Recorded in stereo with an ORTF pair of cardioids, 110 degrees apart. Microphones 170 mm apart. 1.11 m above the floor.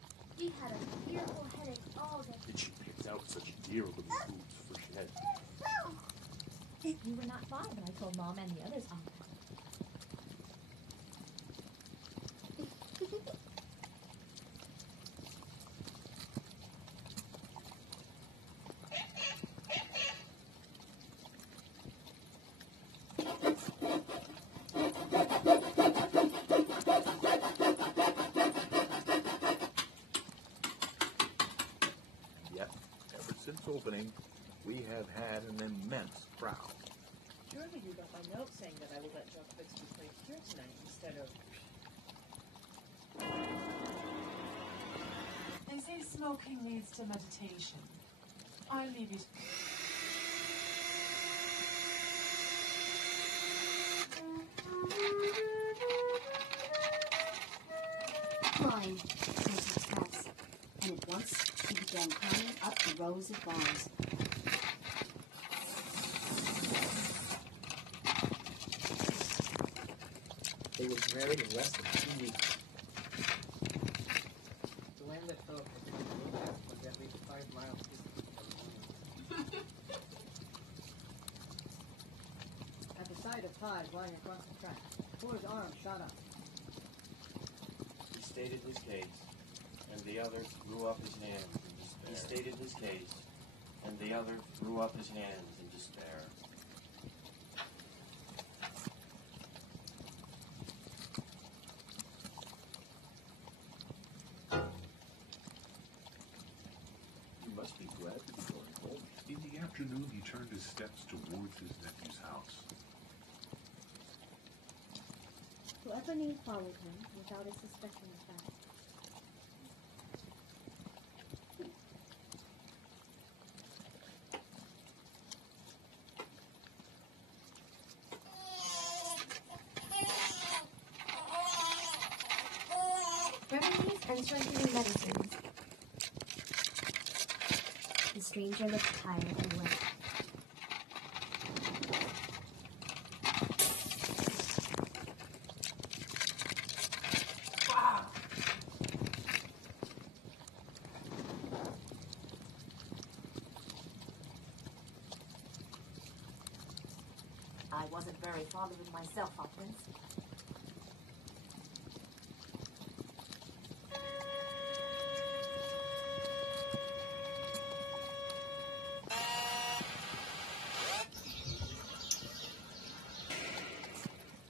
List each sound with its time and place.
0.4 s a woman speaking: 25° left, 2.5 m
2.5 s a man speaking: 25° left, 0.9 m
4.1 s a child speaking: 5° right, 1.3 m
7.0 s a woman speaking: 5° right, 0.9 m
12.6 s a giggle: 15° right, 0.7 m
18.9 s a squeak: 20° left, 0.6 m
23.2 s sawing: 25° left, 0.8 m
29.8 s typing on a keyboard: 35° left, 0.9 m
32.4 s a man speaking: 20° right, 0.5 m
37.5 s a woman speaking: 5° left, 2.5 m
41.5 s whispering: 5° left, 2.5 m
43.1 s a chime: 40° left, 1.4 m
45.7 s a woman speaking: 35° left, 2.5 m
49.4 s a blender: 55° right, 0.6 m
54.1 s a flute: 65° left, 1.6 m
58.5 s a woman speaking: 50° left, 1.8 m
65.3 s tearing paper: 20° left, 2.5 m
70.8 s a man speaking: 20° left, 1.4 m
75.0 s a man speaking: 15° left, 2 m
79.2 s laughter: 35° left, 3 m
83.0 s a man speaking: 40° left, 0.7 m
88.1 s a man speaking: 45° left, 1.7 m
92.1 s a man speaking: 40° left, 2.0 m
97.6 s ticking: 25° left, 1.1 m
104.5 s a piano: 35° left, 3 m
107.4 s a man speaking: 30° left, 1.5 m
109.3 s a man speaking: 5° left, 1.3 m
115.8 s a woman speaking: 30° left, 0.7 m
121.6 s a whoosh: 30° left, 2 m
124.3 s chopping: 20° left, 1.6 m
128.2 s a baby crying: 40° left, 2.5 m
133.5 s a woman speaking: 70° left, 1.2 m
138.2 s a woman speaking: 15° right, 1.1 m
143.6 s dishes clattering: 35° left, 1.7 m
147.7 s a shout: 20° left, 2 m
157.7 s a woman speaking: 15° left, 2.5 m
163.9 s a violin: 5° left, 1.7 m
169.1 s a phone buzzing: 35° left, 2.5 m
171.1 s a bird: 25° left, 2.5 m
173.3 s an explosion: 30° left, 1.0 m